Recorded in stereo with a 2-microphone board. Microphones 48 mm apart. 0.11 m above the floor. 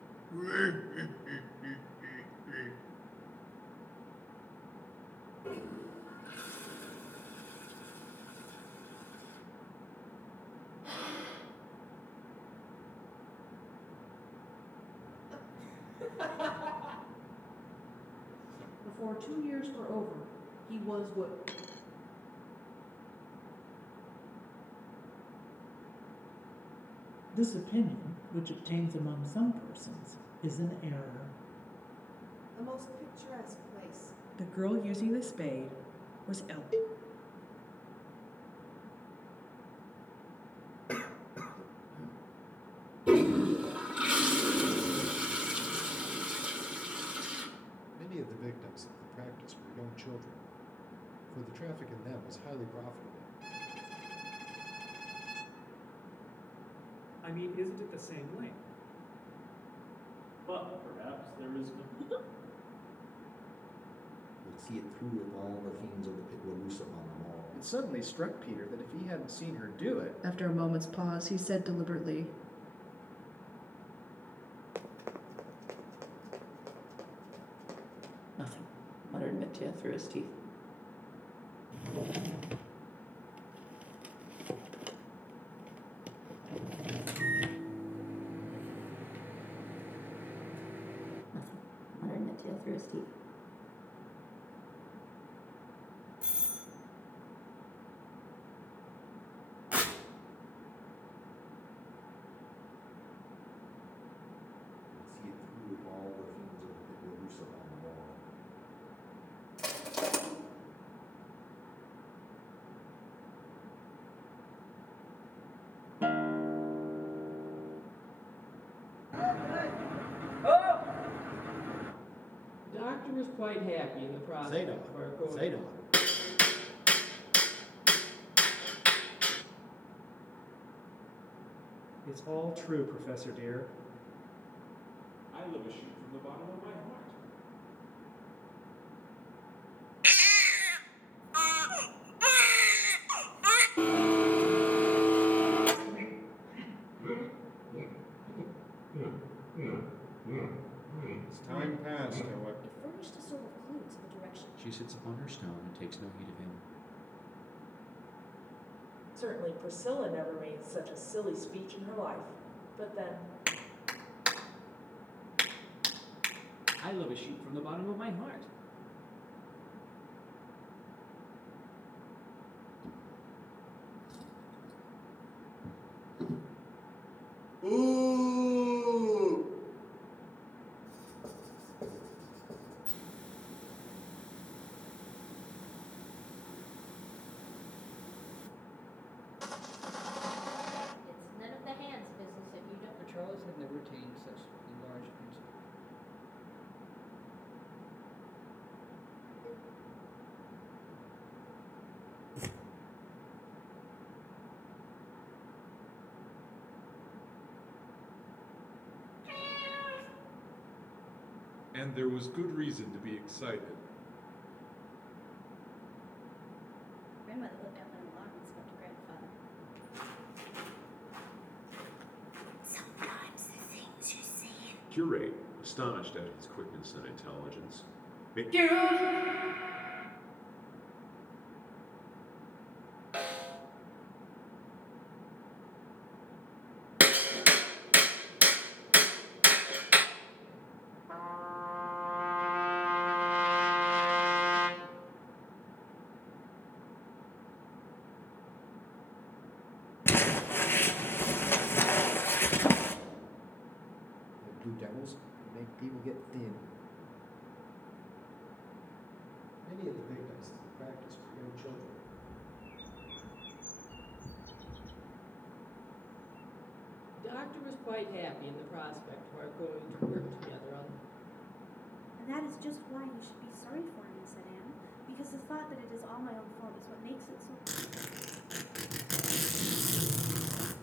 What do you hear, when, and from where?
0.3 s laughter: 10° left (ahead or behind), 1.4 m
5.4 s a toilet flushing: 40° left (ahead or behind), 2 m
10.8 s breathing: 30° right (ahead or behind), 7 m
15.0 s laughter: 20° right (ahead or behind), 2.5 m
18.9 s a woman speaking: 20° right (ahead or behind), 3 m
21.5 s a dropped coin: 40° left (ahead or behind), 0.6 m
27.3 s a woman speaking: 60° left (ahead or behind), 3 m
32.5 s a woman speaking: 65° right (ahead or behind), 4 m
34.4 s a woman speaking: 5° left (ahead or behind), 1.3 m
36.7 s a cowbell: 5° right (ahead or behind), 0.9 m
40.9 s a cough: 25° left (ahead or behind), 1.7 m
43.1 s a toilet flushing: 30° right (ahead or behind), 2.5 m
48.0 s a man speaking: centre (ahead or behind), 2.0 m
53.4 s a violin: 10° right (ahead or behind), 1.8 m
57.2 s a man speaking: 50° left (ahead or behind), 2 m
60.5 s a man speaking: 70° right (ahead or behind), 7 m
61.9 s a giggle: 20° right (ahead or behind), 1.0 m
64.4 s a man speaking: centre (ahead or behind), 1.9 m
67.5 s a man speaking: 20° left (ahead or behind), 1.1 m
70.2 s a woman speaking: 25° right (ahead or behind), 1.1 m
74.8 s running footsteps: 50° right (ahead or behind), 0.6 m; by 78.1 s 85° right, 3 m
78.4 s a woman speaking: 15° right (ahead or behind), 3 m
81.7 s a drawer: 30° right (ahead or behind), 0.6 m
87.0 s a microwave: 45° right (ahead or behind), 1.2 m
91.3 s a woman speaking: 60° left (ahead or behind), 3.5 m
96.2 s a doorbell: 25° right (ahead or behind), 4 m
99.7 s tearing paper: 30° right (ahead or behind), 2 m
104.9 s a man speaking: 60° right (ahead or behind), 6 m
109.6 s crushing: 5° left (ahead or behind), 4.5 m
116.0 s a guitar: 45° right (ahead or behind), 0.7 m
119.1 s a shout: 45° right (ahead or behind), 1.7 m
122.7 s a woman speaking: 35° left (ahead or behind), 2.5 m
124.4 s a man speaking: 5° left (ahead or behind), 2.0 m
125.9 s hammering: 30° left (ahead or behind), 0.7 m
132.1 s a man speaking: 15° right (ahead or behind), 1.9 m
135.3 s a man speaking: 10° right (ahead or behind), 4.5 m
140.0 s a baby crying: 45° right (ahead or behind), 0.6 m
143.8 s a blender: 30° left (ahead or behind), 1.0 m
145.8 s a squeak: 35° right (ahead or behind), 5.5 m
151.3 s a man speaking: 35° right (ahead or behind), 2.5 m
152.6 s a woman speaking: 10° right (ahead or behind), 3 m
154.6 s a man speaking: 10° left (ahead or behind), 1.6 m
159.2 s a woman speaking: 75° right (ahead or behind), 5.5 m
163.5 s a clap: 25° right (ahead or behind), 1.8 m
166.8 s a man speaking: 25° right (ahead or behind), 1.3 m
172.8 s a drawer: 15° right (ahead or behind), 2.5 m
177.6 s a shout: 5° right (ahead or behind), 1.8 m
180.8 s writing: 80° right, 5.5 m
182.8 s a hiss: 20° left (ahead or behind), 1.1 m
189.4 s sawing: centre (ahead or behind), 1.0 m
191.0 s a woman speaking: 40° right (ahead or behind), 5.5 m
193.0 s a man speaking: 10° right (ahead or behind), 3 m
199.4 s a cowbell: 60° left (ahead or behind), 3.5 m
202.4 s tearing paper: 65° right (ahead or behind), 0.6 m
209.2 s a cat meowing: 40° right (ahead or behind), 4 m
211.7 s a man speaking: 25° right (ahead or behind), 1.5 m
217.3 s a woman speaking: 35° right (ahead or behind), 2.5 m
219.8 s footsteps: 75° right (ahead or behind), 4.5 m; by 223.6 s 45° right (ahead or behind), 3.5 m
222.6 s whispering: 40° right (ahead or behind), 1.5 m
224.9 s a man speaking: 25° left (ahead or behind), 1.8 m
228.5 s singing: 10° right (ahead or behind), 5.5 m
233.1 s a snare drum: 30° right (ahead or behind), 1.6 m
237.0 s hammering: 40° right (ahead or behind), 0.8 m
241.1 s a trumpet: 40° right (ahead or behind), 2.5 m
250.1 s crumpling: 50° left (ahead or behind), 1.0 m
254.4 s a man speaking: 40° right (ahead or behind), 1.9 m
259.7 s a man speaking: 5° right (ahead or behind), 4 m
262.1 s a bird: 40° left (ahead or behind), 0.7 m
267.2 s a woman speaking: 50° left (ahead or behind), 2.5 m
269.9 s a crack: 15° left (ahead or behind), 1.5 m
272.2 s a woman speaking: 50° left (ahead or behind), 1.5 m
277.7 s a zipper: centre (ahead or behind), 1.4 m